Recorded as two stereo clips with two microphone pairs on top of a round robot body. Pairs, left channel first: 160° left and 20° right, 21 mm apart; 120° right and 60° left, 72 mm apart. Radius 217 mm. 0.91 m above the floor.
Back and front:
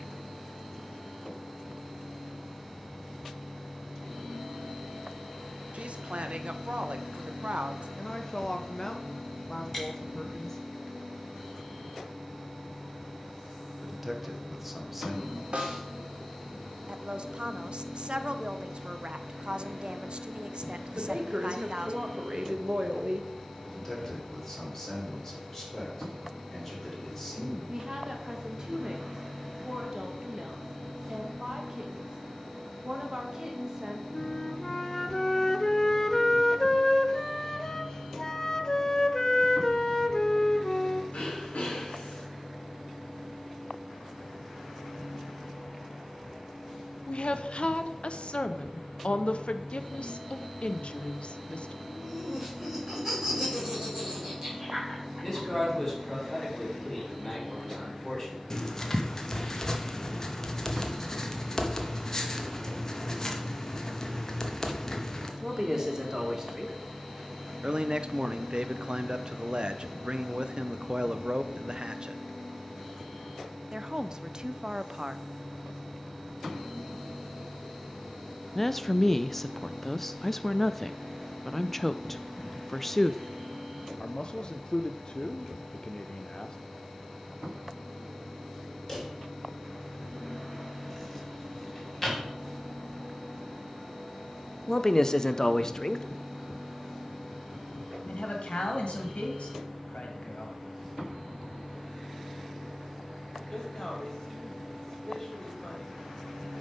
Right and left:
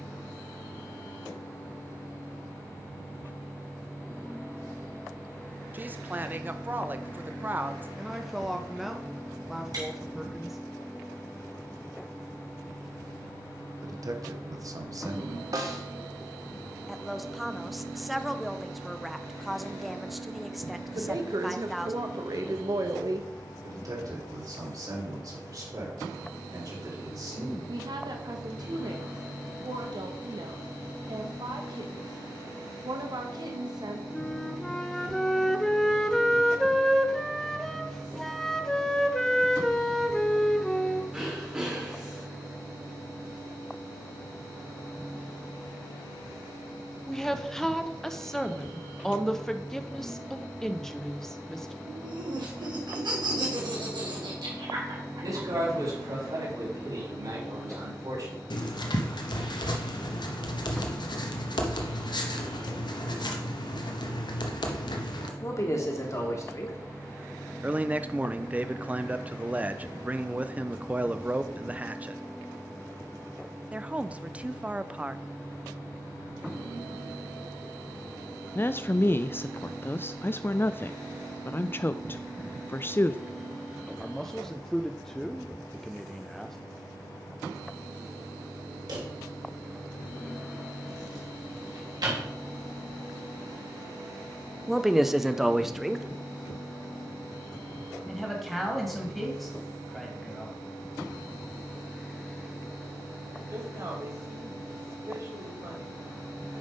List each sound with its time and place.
5.7 s a woman speaking: 5° right, 0.7 m
8.0 s a woman speaking: 140° left, 0.8 m
9.7 s chewing: 90° left, 3.5 m
13.8 s a man speaking: 70° left, 1.4 m
15.5 s a snare drum: 15° left, 0.6 m
16.9 s a woman speaking: 30° right, 0.8 m
20.9 s a woman speaking: 25° left, 1.0 m
23.6 s a man speaking: 90° left, 3 m
27.7 s a woman speaking: 45° left, 1.3 m
34.1 s a flute: 160° left, 1.0 m
41.1 s throat clearing: 140° left, 0.8 m
47.1 s a woman speaking: 155° left, 0.8 m
51.8 s laughter: 55° left, 3.5 m
55.2 s a man speaking: 90° left, 4 m
58.5 s writing: 135° right, 1.0 m
65.4 s a man speaking: 80° right, 1.8 m
67.6 s a man speaking: straight ahead, 0.7 m
73.7 s a woman speaking: 5° left, 0.6 m
78.5 s a woman speaking: 145° right, 0.5 m
84.0 s a man speaking: 155° left, 0.6 m
88.9 s a drawer: 80° left, 2.5 m
94.7 s a man speaking: 140° left, 0.7 m
98.1 s a man speaking: 150° left, 1.7 m
103.5 s a man speaking: 100° left, 3 m